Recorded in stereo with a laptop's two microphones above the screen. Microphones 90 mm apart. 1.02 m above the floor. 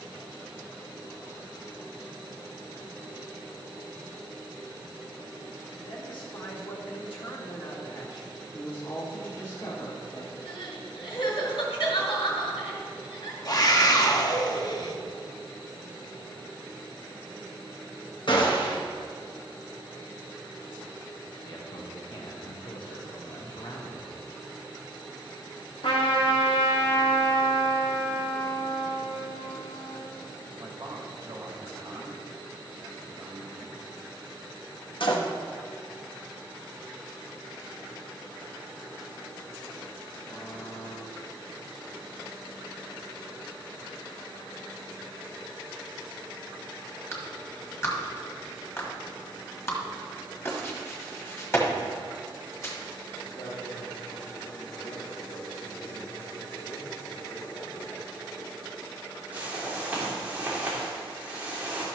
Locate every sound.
5.9 s a woman speaking: 60° left (ahead or behind), 1.3 m
8.5 s a woman speaking: 25° left (ahead or behind), 2.5 m
10.4 s crying: 70° left (ahead or behind), 2.5 m
13.4 s a scream: 45° left (ahead or behind), 1.6 m
18.3 s a gunshot: 60° left (ahead or behind), 1.3 m
21.4 s a man speaking: 55° left (ahead or behind), 1.2 m
25.8 s a trumpet: 75° left (ahead or behind), 1.8 m
30.6 s a man speaking: 35° right (ahead or behind), 2.5 m
35.0 s a door slam: 65° left (ahead or behind), 1.1 m
40.3 s typing on a keyboard: 30° left (ahead or behind), 1.9 m
47.1 s a clap: 30° left (ahead or behind), 1.2 m
53.2 s a man speaking: 40° left (ahead or behind), 2.5 m
59.3 s a whoosh: 20° right (ahead or behind), 3 m